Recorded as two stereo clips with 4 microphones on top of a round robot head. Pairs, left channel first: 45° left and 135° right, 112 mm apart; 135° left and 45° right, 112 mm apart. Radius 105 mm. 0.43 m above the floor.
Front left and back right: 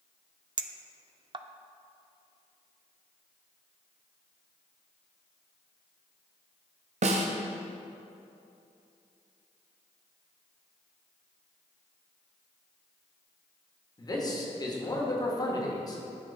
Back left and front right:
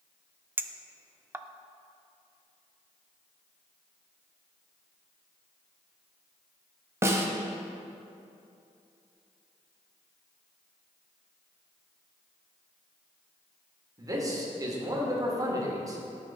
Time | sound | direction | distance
0.6 | a clink | 115° right | 0.5 m
7.0 | a snare drum | 115° right | 0.9 m
14.0 | a man speaking | 5° left | 1.8 m